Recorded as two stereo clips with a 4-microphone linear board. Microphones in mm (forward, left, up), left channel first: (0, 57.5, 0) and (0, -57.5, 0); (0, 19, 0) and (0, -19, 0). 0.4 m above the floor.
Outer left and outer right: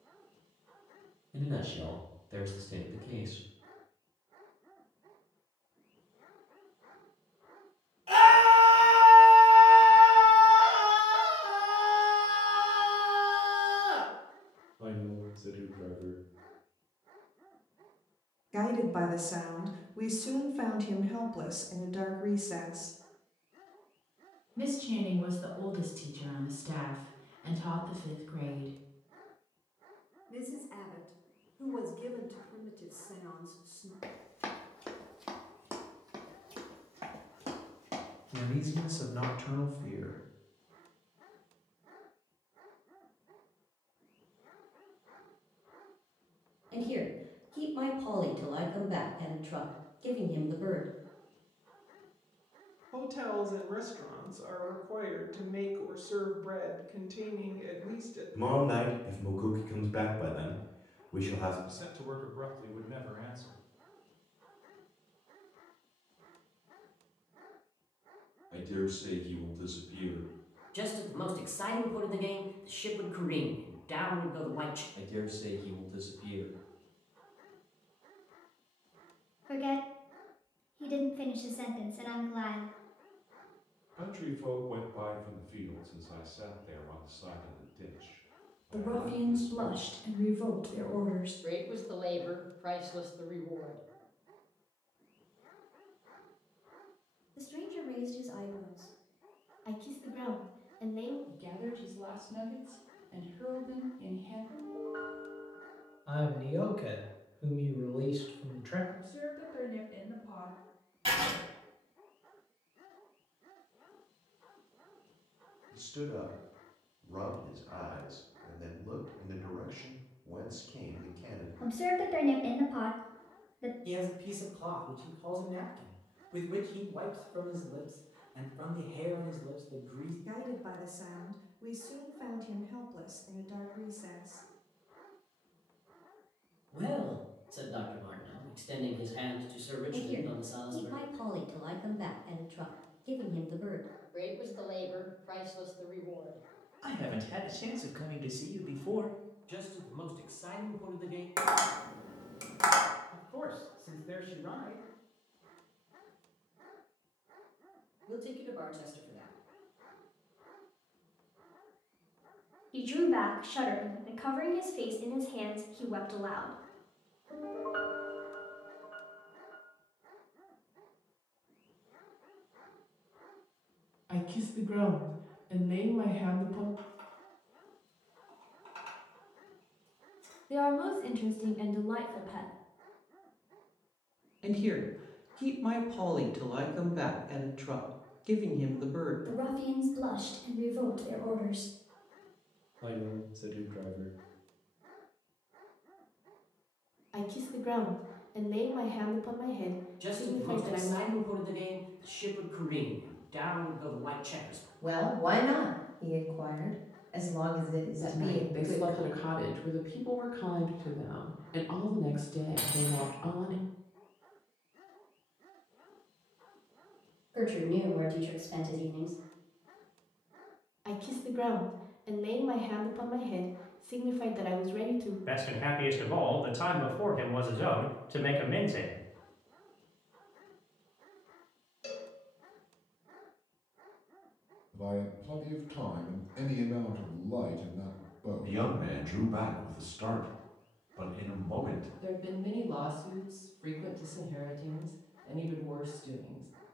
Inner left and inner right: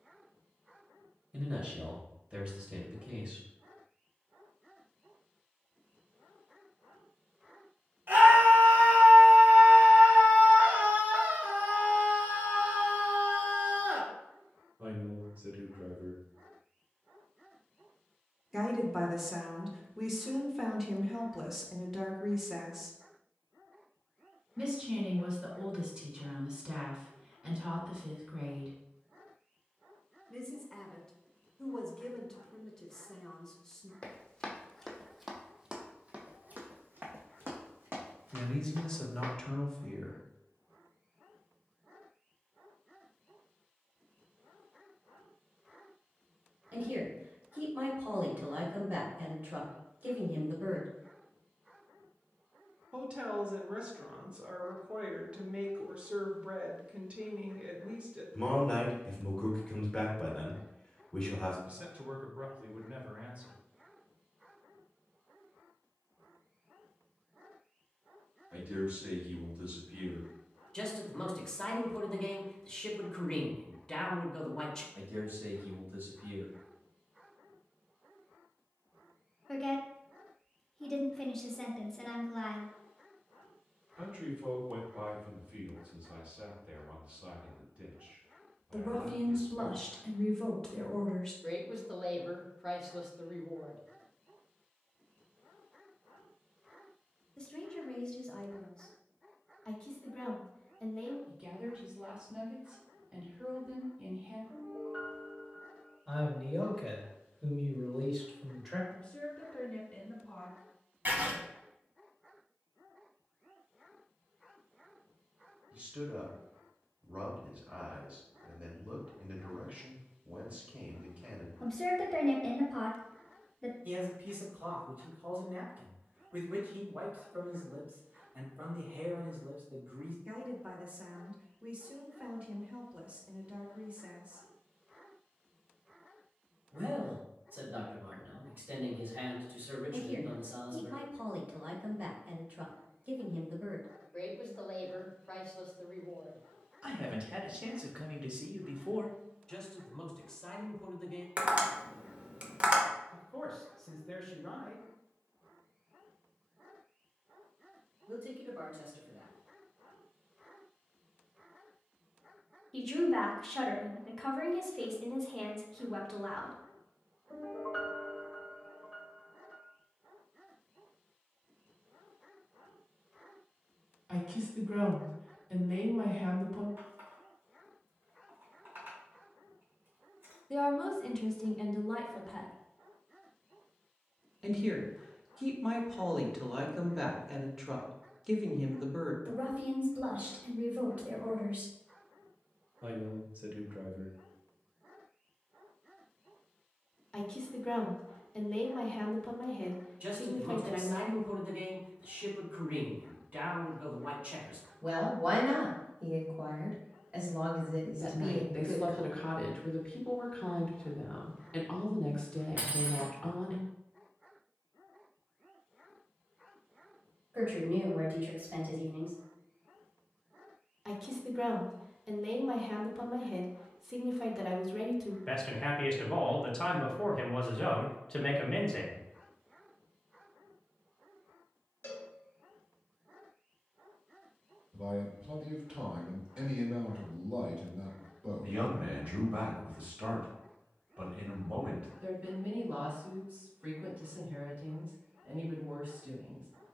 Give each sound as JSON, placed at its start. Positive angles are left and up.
{"t": 1.3, "sound": "a man speaking", "side_deg": -30, "distance_m": 1.6}
{"t": 8.1, "sound": "a scream", "side_deg": -60, "distance_m": 1.4}
{"t": 14.8, "sound": "a man speaking", "side_deg": -50, "distance_m": 1.7}
{"t": 18.5, "sound": "a woman speaking", "side_deg": -5, "distance_m": 0.9}
{"t": 24.6, "sound": "a woman speaking", "side_deg": -20, "distance_m": 1.5}
{"t": 30.3, "sound": "a woman speaking", "side_deg": 15, "distance_m": 0.9}
{"t": 34.0, "sound": "running footsteps", "side_deg": 30, "distance_m": 1.2}
{"t": 38.3, "sound": "a man speaking", "side_deg": 20, "distance_m": 0.9}
{"t": 46.7, "sound": "a woman speaking", "side_deg": -50, "distance_m": 1.6}
{"t": 52.9, "sound": "a woman speaking", "side_deg": -30, "distance_m": 0.9}
{"t": 58.3, "sound": "a man speaking", "side_deg": 25, "distance_m": 1.1}
{"t": 61.7, "sound": "a man speaking", "side_deg": -35, "distance_m": 1.0}
{"t": 68.5, "sound": "a man speaking", "side_deg": -45, "distance_m": 2.0}
{"t": 70.7, "sound": "a man speaking", "side_deg": 20, "distance_m": 1.0}
{"t": 74.9, "sound": "a man speaking", "side_deg": -55, "distance_m": 2.0}
{"t": 79.5, "sound": "a woman speaking", "side_deg": 10, "distance_m": 0.8}
{"t": 84.0, "sound": "a man speaking", "side_deg": -35, "distance_m": 1.8}
{"t": 88.7, "sound": "a woman speaking", "side_deg": 15, "distance_m": 1.2}
{"t": 91.4, "sound": "a woman speaking", "side_deg": -5, "distance_m": 0.8}
{"t": 97.4, "sound": "a woman speaking", "side_deg": 25, "distance_m": 0.9}
{"t": 99.7, "sound": "a woman speaking", "side_deg": 10, "distance_m": 1.0}
{"t": 101.3, "sound": "a woman speaking", "side_deg": -30, "distance_m": 1.0}
{"t": 104.5, "sound": "a piano", "side_deg": -30, "distance_m": 1.4}
{"t": 106.1, "sound": "a man speaking", "side_deg": 0, "distance_m": 1.4}
{"t": 108.9, "sound": "a woman speaking", "side_deg": 35, "distance_m": 1.4}
{"t": 111.0, "sound": "writing", "side_deg": -55, "distance_m": 0.8}
{"t": 115.7, "sound": "a man speaking", "side_deg": -35, "distance_m": 1.4}
{"t": 121.6, "sound": "a woman speaking", "side_deg": 10, "distance_m": 1.2}
{"t": 123.8, "sound": "a man speaking", "side_deg": -50, "distance_m": 1.8}
{"t": 130.2, "sound": "a woman speaking", "side_deg": -35, "distance_m": 1.2}
{"t": 136.7, "sound": "a man speaking", "side_deg": -55, "distance_m": 2.0}
{"t": 139.9, "sound": "a woman speaking", "side_deg": -40, "distance_m": 1.2}
{"t": 144.1, "sound": "a woman speaking", "side_deg": 35, "distance_m": 1.3}
{"t": 146.8, "sound": "a man speaking", "side_deg": -30, "distance_m": 0.9}
{"t": 149.5, "sound": "a man speaking", "side_deg": 15, "distance_m": 1.1}
{"t": 151.4, "sound": "tapping", "side_deg": -35, "distance_m": 0.8}
{"t": 153.1, "sound": "a man speaking", "side_deg": 15, "distance_m": 0.9}
{"t": 158.1, "sound": "a man speaking", "side_deg": -55, "distance_m": 1.8}
{"t": 162.7, "sound": "a woman speaking", "side_deg": 5, "distance_m": 1.0}
{"t": 167.3, "sound": "a piano", "side_deg": -10, "distance_m": 0.9}
{"t": 174.1, "sound": "a woman speaking", "side_deg": -15, "distance_m": 1.5}
{"t": 176.8, "sound": "a running tap", "side_deg": -60, "distance_m": 2.0}
{"t": 180.5, "sound": "a woman speaking", "side_deg": 10, "distance_m": 0.8}
{"t": 184.4, "sound": "a woman speaking", "side_deg": -5, "distance_m": 0.8}
{"t": 189.2, "sound": "a woman speaking", "side_deg": -40, "distance_m": 2.0}
{"t": 192.8, "sound": "a man speaking", "side_deg": -40, "distance_m": 0.9}
{"t": 197.1, "sound": "a woman speaking", "side_deg": 25, "distance_m": 0.8}
{"t": 200.0, "sound": "a man speaking", "side_deg": -40, "distance_m": 1.9}
{"t": 204.8, "sound": "a woman speaking", "side_deg": -25, "distance_m": 1.6}
{"t": 208.0, "sound": "a woman speaking", "side_deg": 25, "distance_m": 1.0}
{"t": 212.6, "sound": "cutlery clinking", "side_deg": -45, "distance_m": 1.0}
{"t": 217.3, "sound": "a woman speaking", "side_deg": -50, "distance_m": 2.0}
{"t": 220.8, "sound": "a woman speaking", "side_deg": -5, "distance_m": 0.9}
{"t": 225.3, "sound": "a man speaking", "side_deg": 20, "distance_m": 0.9}
{"t": 231.8, "sound": "a cowbell", "side_deg": 60, "distance_m": 0.7}
{"t": 234.7, "sound": "a man speaking", "side_deg": -20, "distance_m": 1.5}
{"t": 238.4, "sound": "a man speaking", "side_deg": -35, "distance_m": 2.0}
{"t": 242.0, "sound": "a woman speaking", "side_deg": -45, "distance_m": 2.0}